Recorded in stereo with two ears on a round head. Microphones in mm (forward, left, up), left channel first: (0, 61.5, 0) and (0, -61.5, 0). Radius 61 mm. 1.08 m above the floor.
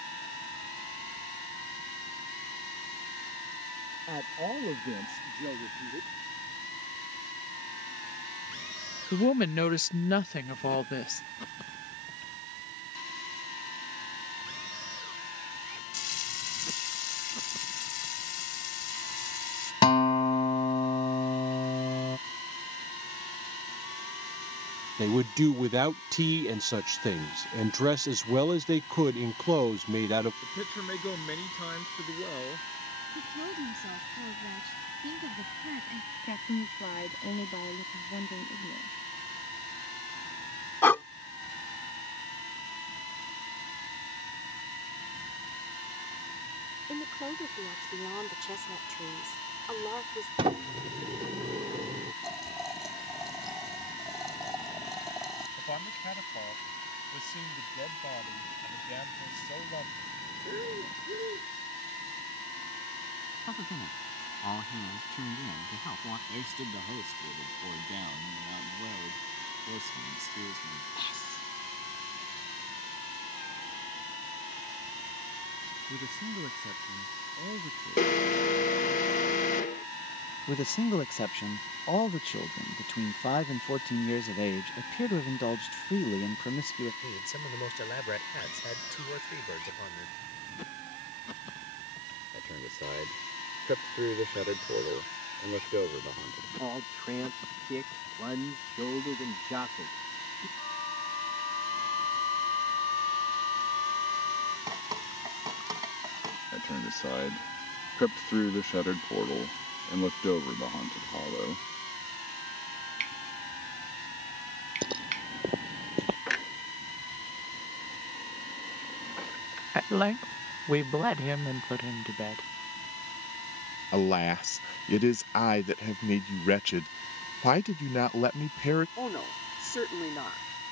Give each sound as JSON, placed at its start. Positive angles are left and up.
{"t": 4.1, "sound": "a man speaking", "side_deg": -20}
{"t": 9.1, "sound": "a woman speaking", "side_deg": 65}
{"t": 15.9, "sound": "frying", "side_deg": 75}
{"t": 19.8, "sound": "a guitar", "side_deg": 40}
{"t": 25.0, "sound": "a man speaking", "side_deg": -25}
{"t": 30.4, "sound": "a man speaking", "side_deg": 15}
{"t": 33.1, "sound": "a woman speaking", "side_deg": -85}
{"t": 36.2, "sound": "a woman speaking", "side_deg": 65}
{"t": 40.8, "sound": "breathing", "side_deg": 15}
{"t": 46.9, "sound": "a woman speaking", "side_deg": -5}
{"t": 50.4, "sound": "a sliding door", "side_deg": -35}
{"t": 52.2, "sound": "boiling", "side_deg": -5}
{"t": 55.6, "sound": "a man speaking", "side_deg": 70}
{"t": 60.5, "sound": "breathing", "side_deg": -65}
{"t": 63.5, "sound": "a man speaking", "side_deg": 30}
{"t": 66.3, "sound": "a man speaking", "side_deg": -50}
{"t": 71.0, "sound": "whispering", "side_deg": 35}
{"t": 75.9, "sound": "a man speaking", "side_deg": -85}
{"t": 78.0, "sound": "an alarm", "side_deg": 65}
{"t": 80.5, "sound": "a man speaking", "side_deg": 45}
{"t": 87.0, "sound": "a man speaking", "side_deg": 85}
{"t": 92.3, "sound": "a man speaking", "side_deg": -75}
{"t": 96.6, "sound": "a man speaking", "side_deg": -15}
{"t": 100.6, "sound": "a flute", "side_deg": 40}
{"t": 104.7, "sound": "dripping", "side_deg": -30}
{"t": 106.5, "sound": "a man speaking", "side_deg": 25}
{"t": 113.0, "sound": "cutlery clinking", "side_deg": -60}
{"t": 114.8, "sound": "footsteps", "side_deg": -40}
{"t": 116.3, "sound": "a clunk", "side_deg": 0}
{"t": 119.7, "sound": "a woman speaking", "side_deg": -10}
{"t": 123.9, "sound": "a man speaking", "side_deg": 50}
{"t": 129.0, "sound": "a woman speaking", "side_deg": 20}